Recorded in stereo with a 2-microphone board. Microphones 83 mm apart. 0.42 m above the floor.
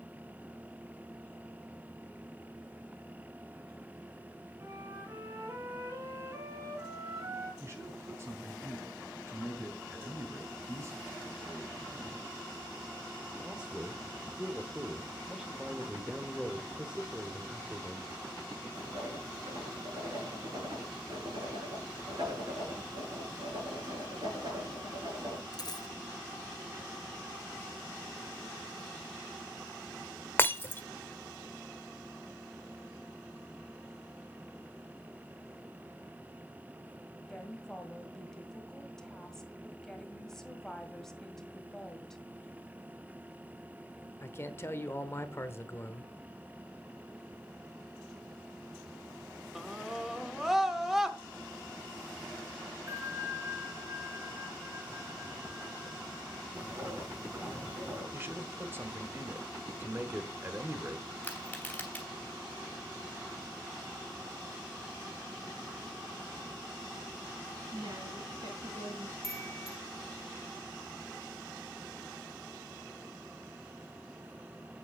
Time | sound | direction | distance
4.6 | a flute | 45° right (ahead or behind) | 3.5 m
7.6 | a man speaking | 35° right (ahead or behind) | 3.5 m
13.3 | a man speaking | 10° right (ahead or behind) | 1.1 m
18.7 | writing | 75° right (ahead or behind) | 6.5 m
25.5 | a dropped coin | 55° left (ahead or behind) | 0.9 m
30.4 | breaking glass | 25° left (ahead or behind) | 0.9 m
37.3 | a woman speaking | 5° left (ahead or behind) | 1.9 m
44.2 | a man speaking | 30° left (ahead or behind) | 1.0 m
49.5 | a scream | 5° right (ahead or behind) | 1.0 m
52.9 | a bell | 40° right (ahead or behind) | 2.5 m
56.5 | writing | 25° right (ahead or behind) | 4 m
58.1 | a man speaking | 25° right (ahead or behind) | 1.2 m
61.2 | crushing | 20° left (ahead or behind) | 3 m
67.7 | a woman speaking | 75° right (ahead or behind) | 5.5 m
69.2 | a chime | 45° left (ahead or behind) | 1.6 m